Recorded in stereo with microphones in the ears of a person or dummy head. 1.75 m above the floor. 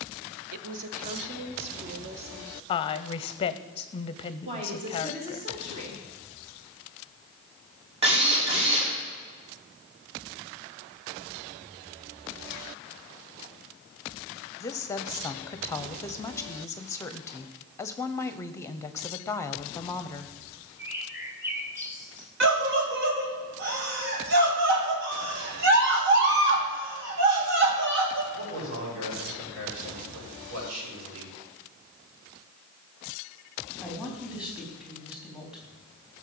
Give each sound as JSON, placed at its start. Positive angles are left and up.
{"t": 0.5, "sound": "a woman speaking", "side_deg": -50, "distance_m": 1.1}
{"t": 2.7, "sound": "a woman speaking", "side_deg": 30, "distance_m": 0.7}
{"t": 4.5, "sound": "a woman speaking", "side_deg": -35, "distance_m": 1.9}
{"t": 8.0, "sound": "a drill", "side_deg": -35, "distance_m": 3.0}
{"t": 14.6, "sound": "a woman speaking", "side_deg": 20, "distance_m": 0.9}
{"t": 20.8, "sound": "a bird", "side_deg": -15, "distance_m": 1.8}
{"t": 22.4, "sound": "a scream", "side_deg": -70, "distance_m": 2.5}
{"t": 28.3, "sound": "a man speaking", "side_deg": -80, "distance_m": 5.5}
{"t": 33.8, "sound": "a man speaking", "side_deg": -5, "distance_m": 3.5}